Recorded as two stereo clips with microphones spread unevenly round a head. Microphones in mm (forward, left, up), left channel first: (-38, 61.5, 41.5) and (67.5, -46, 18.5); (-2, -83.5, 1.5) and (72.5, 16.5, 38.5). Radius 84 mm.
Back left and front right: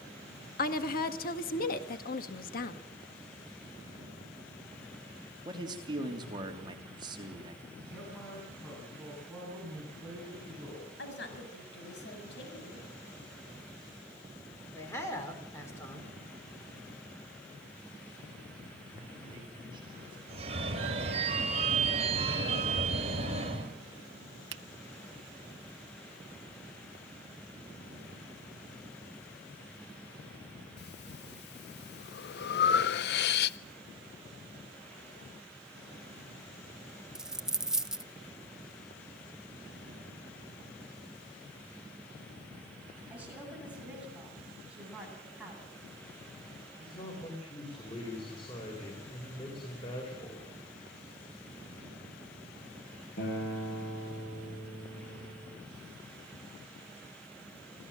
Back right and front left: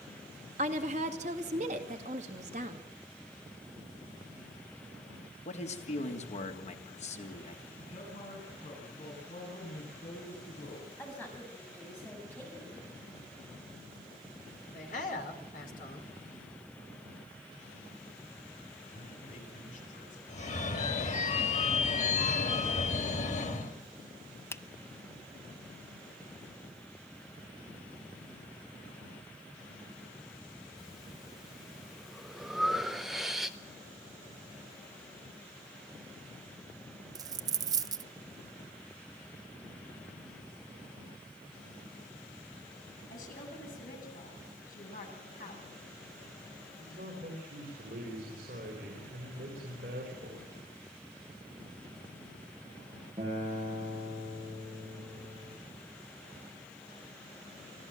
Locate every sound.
0.6 s a woman speaking: 105° left, 1.9 m
5.5 s a man speaking: 110° right, 3 m
7.8 s a man speaking: 145° right, 9 m
11.0 s a woman speaking: 155° left, 6.5 m
14.7 s a man speaking: 150° right, 4.5 m
18.9 s a man speaking: 110° right, 10 m
20.3 s a phone ringing: 100° right, 3.5 m
24.5 s a finger snap: 55° right, 0.9 m
30.8 s breathing: 150° left, 0.6 m
37.1 s a dropped coin: 50° left, 0.6 m
43.1 s a woman speaking: 130° right, 9.5 m
46.8 s a man speaking: 75° left, 5.5 m
53.2 s a guitar: 115° left, 9.5 m